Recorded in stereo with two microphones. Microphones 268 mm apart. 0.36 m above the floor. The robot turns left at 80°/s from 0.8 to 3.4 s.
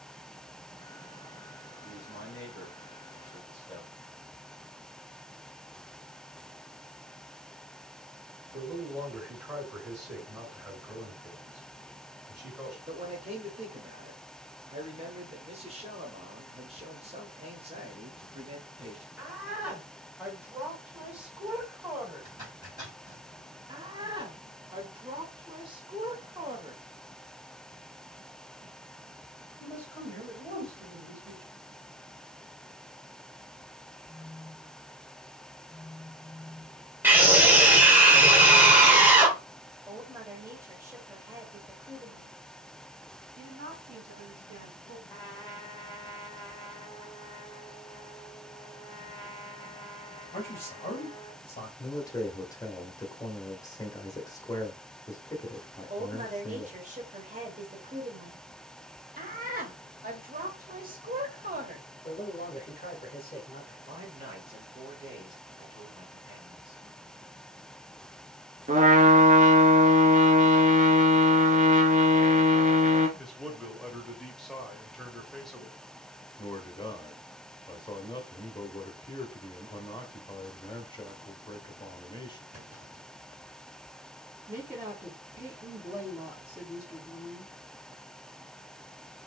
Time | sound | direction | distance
1.8 | a man speaking | 150° left | 1.4 m
8.5 | a man speaking | 10° right (ahead or behind) | 2.5 m
12.9 | a man speaking | 25° right (ahead or behind) | 1.0 m
19.2 | a woman speaking | 5° right (ahead or behind) | 1.5 m
22.2 | a zipper | 15° right (ahead or behind) | 2.5 m
23.7 | a woman speaking | 15° right (ahead or behind) | 1.0 m
29.6 | a man speaking | 5° left (ahead or behind) | 2 m
34.0 | a phone buzzing | 5° right (ahead or behind) | 2.0 m
37.0 | a scream | 5° right (ahead or behind) | 1.4 m
39.9 | a woman speaking | 10° right (ahead or behind) | 1.3 m
43.4 | a woman speaking | 65° right (ahead or behind) | 2.5 m
45.1 | a trumpet | 15° left (ahead or behind) | 1.4 m
50.3 | a man speaking | 35° left (ahead or behind) | 2.5 m
51.8 | a man speaking | 15° left (ahead or behind) | 0.9 m
55.9 | a woman speaking | 30° right (ahead or behind) | 1.2 m
59.2 | a woman speaking | 30° right (ahead or behind) | 1.1 m
62.0 | a man speaking | 35° left (ahead or behind) | 1.0 m
63.9 | a man speaking | 20° right (ahead or behind) | 1.5 m
68.7 | a trumpet | 30° right (ahead or behind) | 0.7 m
73.2 | a man speaking | centre (ahead or behind) | 1.1 m
76.4 | a man speaking | 15° left (ahead or behind) | 0.9 m
82.5 | a clunk | 10° right (ahead or behind) | 2.5 m
84.5 | a woman speaking | 10° right (ahead or behind) | 2 m